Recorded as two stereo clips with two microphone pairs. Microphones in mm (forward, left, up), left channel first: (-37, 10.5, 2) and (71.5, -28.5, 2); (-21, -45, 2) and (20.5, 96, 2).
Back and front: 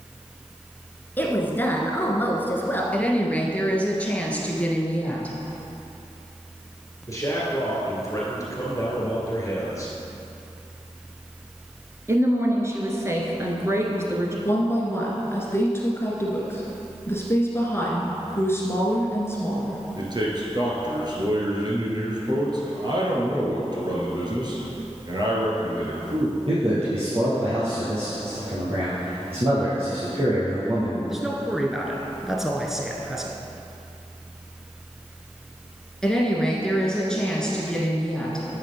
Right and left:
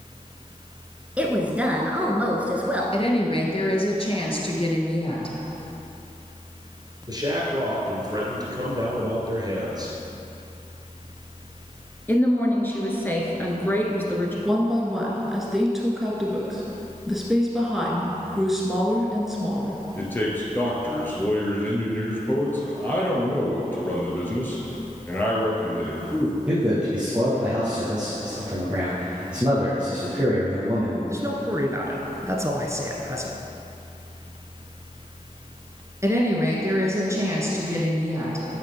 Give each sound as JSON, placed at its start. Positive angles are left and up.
{"t": 1.2, "sound": "a woman speaking", "azimuth_deg": 130, "distance_m": 1.1}
{"t": 2.9, "sound": "a woman speaking", "azimuth_deg": -125, "distance_m": 1.4}
{"t": 7.1, "sound": "a man speaking", "azimuth_deg": 115, "distance_m": 2.0}
{"t": 12.1, "sound": "a woman speaking", "azimuth_deg": -45, "distance_m": 1.2}
{"t": 14.4, "sound": "a woman speaking", "azimuth_deg": 155, "distance_m": 1.5}
{"t": 20.0, "sound": "a man speaking", "azimuth_deg": -35, "distance_m": 1.8}
{"t": 26.5, "sound": "a man speaking", "azimuth_deg": -5, "distance_m": 2.5}
{"t": 31.1, "sound": "a man speaking", "azimuth_deg": 60, "distance_m": 1.1}
{"t": 36.0, "sound": "a woman speaking", "azimuth_deg": 85, "distance_m": 1.7}